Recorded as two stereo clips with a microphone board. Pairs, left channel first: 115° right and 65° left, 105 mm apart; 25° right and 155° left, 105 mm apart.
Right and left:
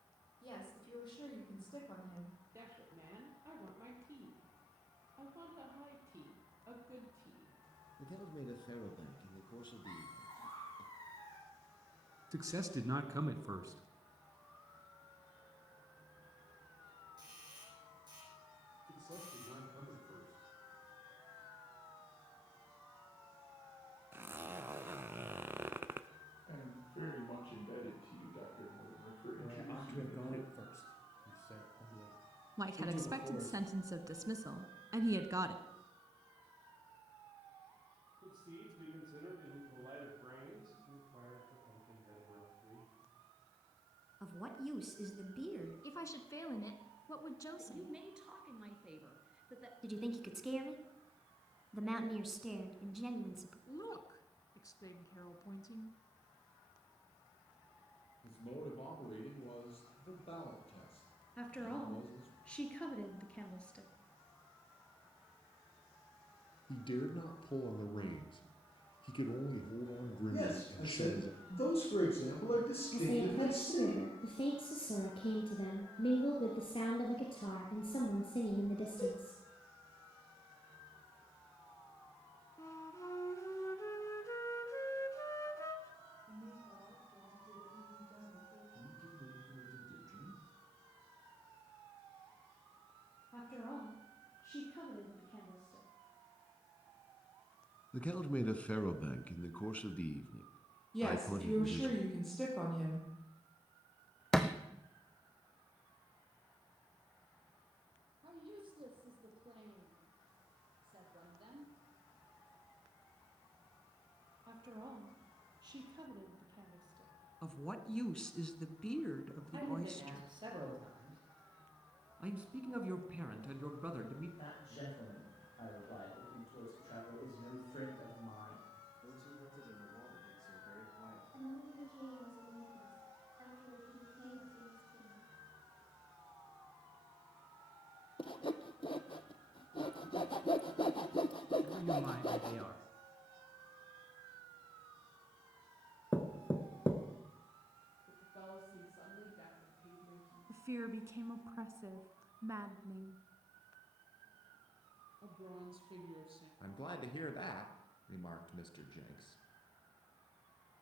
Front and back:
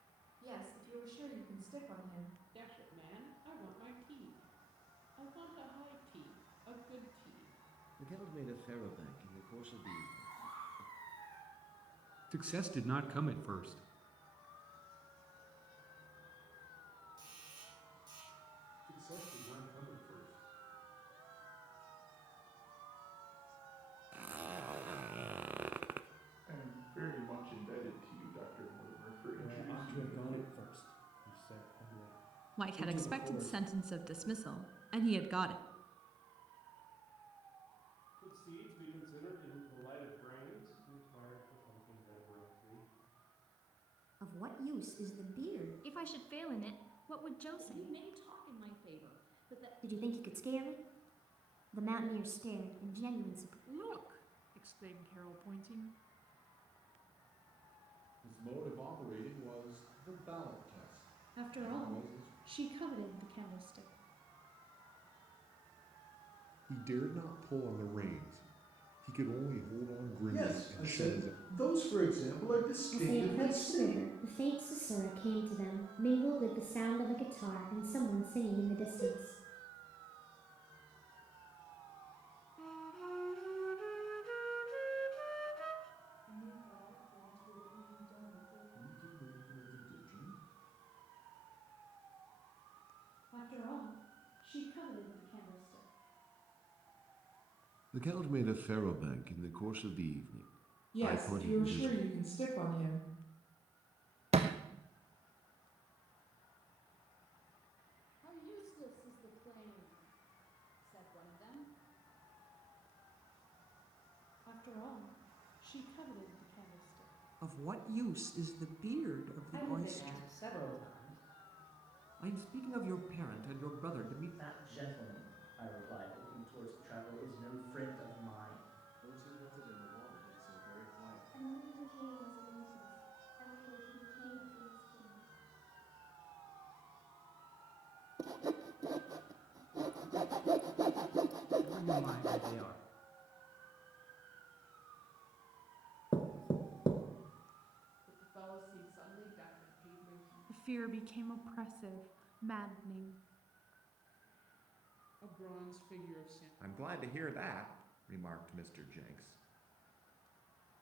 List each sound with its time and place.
0.4 s a woman speaking: 155° right, 6 m
2.5 s a woman speaking: 130° left, 3 m
8.0 s a man speaking: 125° right, 2.0 m
9.8 s laughter: 75° right, 9.5 m
12.3 s a man speaking: 85° left, 1.3 m
17.2 s a doorbell: 110° left, 8.5 m
18.9 s a man speaking: 120° left, 8 m
24.1 s a zipper: 105° left, 0.5 m
26.5 s a man speaking: 125° right, 9 m
29.4 s a man speaking: 50° right, 3 m
32.6 s a woman speaking: 80° left, 1.2 m
38.2 s a man speaking: 25° left, 7.5 m
44.2 s a woman speaking: 155° left, 1.6 m
45.8 s a woman speaking: 85° right, 1.3 m
47.6 s a woman speaking: 145° left, 2.5 m
49.8 s a woman speaking: 150° left, 1.6 m
53.7 s a woman speaking: 140° right, 1.3 m
58.2 s a man speaking: 125° right, 4.5 m
61.4 s a woman speaking: 170° left, 2.5 m
66.7 s a man speaking: 140° right, 2.5 m
70.3 s a man speaking: 90° right, 6.5 m
72.9 s a woman speaking: 95° right, 2.5 m
79.0 s a cowbell: 50° right, 8.5 m
82.6 s a flute: 100° right, 1.2 m
86.3 s a woman speaking: 5° right, 6.5 m
88.7 s a man speaking: 10° left, 6.5 m
93.3 s a woman speaking: 50° right, 4 m
97.9 s a man speaking: 165° right, 1.0 m
100.9 s a woman speaking: 25° right, 3.5 m
104.3 s a thud: 160° left, 1.4 m
108.2 s a woman speaking: 35° left, 4.5 m
114.5 s a woman speaking: 20° left, 3.5 m
117.4 s a woman speaking: 175° left, 1.3 m
119.5 s a man speaking: 30° left, 4.5 m
122.2 s a man speaking: 125° left, 1.6 m
124.4 s a man speaking: 110° right, 8.5 m
129.0 s a man speaking: 165° left, 5.5 m
131.3 s a woman speaking: 20° left, 9.5 m
138.2 s sawing: 145° right, 0.9 m
141.6 s a man speaking: 10° right, 1.2 m
146.1 s knocking: 40° right, 1.3 m
148.1 s a woman speaking: 115° right, 8.5 m
150.5 s a woman speaking: 85° left, 1.2 m
155.2 s a woman speaking: 60° left, 3 m
156.6 s a man speaking: 135° right, 2 m